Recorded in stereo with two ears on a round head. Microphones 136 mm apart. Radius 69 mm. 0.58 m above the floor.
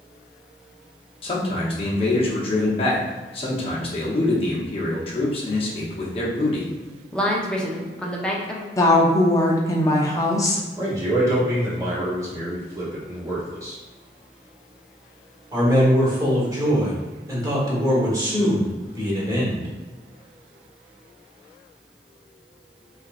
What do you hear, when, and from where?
1.2 s a man speaking: 35° left (ahead or behind), 0.9 m
7.1 s a woman speaking: 5° left (ahead or behind), 0.6 m
8.8 s a woman speaking: 20° left (ahead or behind), 0.6 m
10.8 s a man speaking: 20° right (ahead or behind), 1.4 m
15.5 s a man speaking: 25° right (ahead or behind), 1.5 m